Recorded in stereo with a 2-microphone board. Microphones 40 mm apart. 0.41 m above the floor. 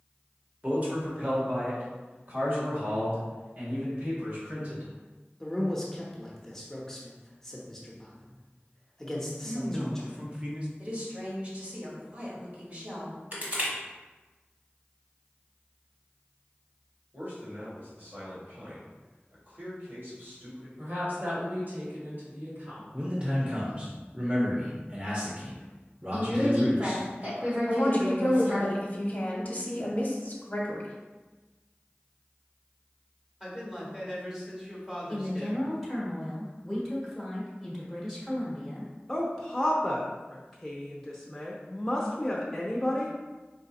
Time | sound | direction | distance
0.6 | a man speaking | 35° right (ahead or behind) | 1.3 m
5.4 | a man speaking | 10° left (ahead or behind) | 0.8 m
9.4 | a man speaking | 30° right (ahead or behind) | 0.9 m
10.8 | a woman speaking | 35° right (ahead or behind) | 1.4 m
13.3 | crushing | 45° right (ahead or behind) | 1.4 m
17.1 | a man speaking | 55° right (ahead or behind) | 1.9 m
20.8 | a woman speaking | 50° right (ahead or behind) | 1.8 m
22.9 | a man speaking | 30° right (ahead or behind) | 0.9 m
26.1 | a woman speaking | 40° right (ahead or behind) | 1.7 m
27.7 | a woman speaking | 35° left (ahead or behind) | 1.0 m
33.4 | a man speaking | 20° right (ahead or behind) | 1.5 m
35.1 | a woman speaking | 10° right (ahead or behind) | 1.4 m
39.1 | a woman speaking | centre (ahead or behind) | 0.8 m